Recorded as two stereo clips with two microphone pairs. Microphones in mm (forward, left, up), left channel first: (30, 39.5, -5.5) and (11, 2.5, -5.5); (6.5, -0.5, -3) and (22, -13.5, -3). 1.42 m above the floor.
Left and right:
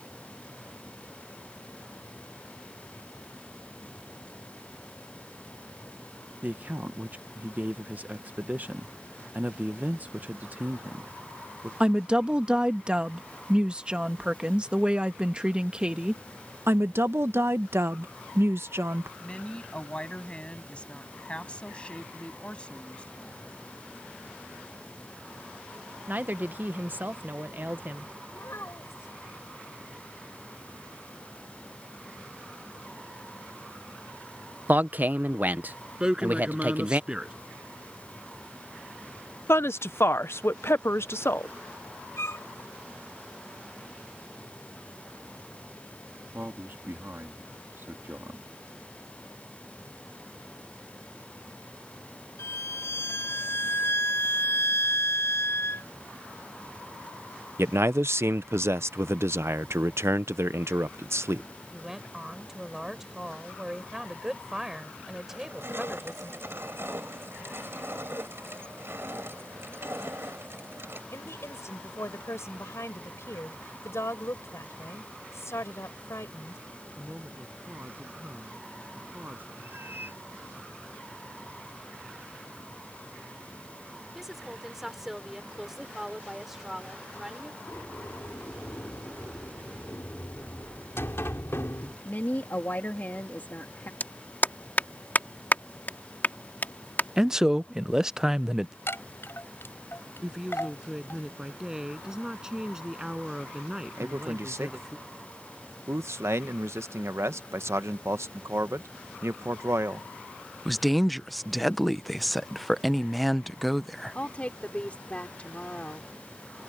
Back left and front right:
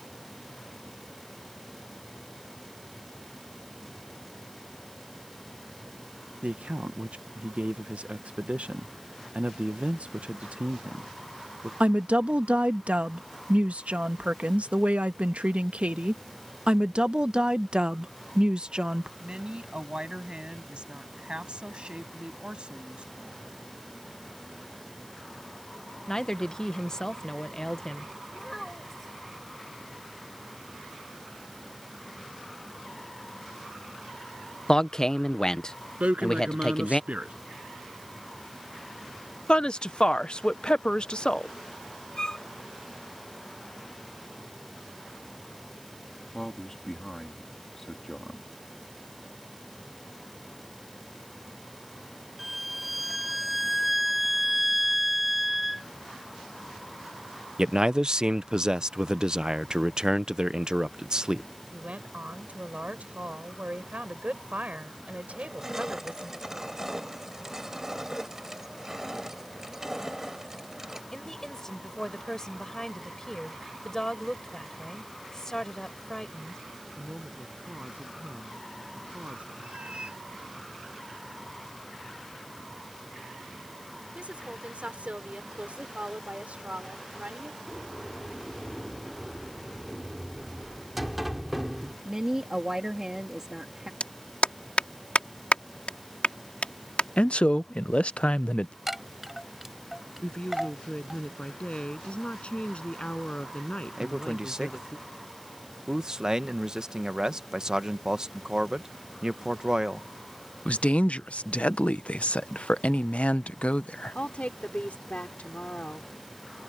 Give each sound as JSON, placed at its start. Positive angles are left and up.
{"t": 6.4, "sound": "a man speaking", "azimuth_deg": -65}
{"t": 11.8, "sound": "a woman speaking", "azimuth_deg": -45}
{"t": 16.7, "sound": "a woman speaking", "azimuth_deg": -90}
{"t": 19.2, "sound": "a woman speaking", "azimuth_deg": 0}
{"t": 26.1, "sound": "a woman speaking", "azimuth_deg": -165}
{"t": 28.3, "sound": "a child speaking", "azimuth_deg": 50}
{"t": 34.7, "sound": "a man speaking", "azimuth_deg": -165}
{"t": 36.0, "sound": "a man speaking", "azimuth_deg": -45}
{"t": 39.5, "sound": "a woman speaking", "azimuth_deg": 85}
{"t": 42.2, "sound": "a violin", "azimuth_deg": 75}
{"t": 46.3, "sound": "a man speaking", "azimuth_deg": -150}
{"t": 52.4, "sound": "a violin", "azimuth_deg": 40}
{"t": 57.6, "sound": "a man speaking", "azimuth_deg": -100}
{"t": 61.7, "sound": "a woman speaking", "azimuth_deg": -35}
{"t": 65.3, "sound": "crushing", "azimuth_deg": -115}
{"t": 71.1, "sound": "a woman speaking", "azimuth_deg": 65}
{"t": 77.0, "sound": "a man speaking", "azimuth_deg": -65}
{"t": 79.6, "sound": "a cat meowing", "azimuth_deg": -80}
{"t": 84.2, "sound": "a woman speaking", "azimuth_deg": -35}
{"t": 87.7, "sound": "a sliding door", "azimuth_deg": 35}
{"t": 92.0, "sound": "a woman speaking", "azimuth_deg": 20}
{"t": 94.0, "sound": "a clap", "azimuth_deg": 110}
{"t": 97.2, "sound": "a man speaking", "azimuth_deg": 165}
{"t": 98.9, "sound": "a chime", "azimuth_deg": 35}
{"t": 100.2, "sound": "a woman speaking", "azimuth_deg": 170}
{"t": 104.0, "sound": "a man speaking", "azimuth_deg": -105}
{"t": 110.7, "sound": "a woman speaking", "azimuth_deg": 150}
{"t": 114.2, "sound": "a woman speaking", "azimuth_deg": 125}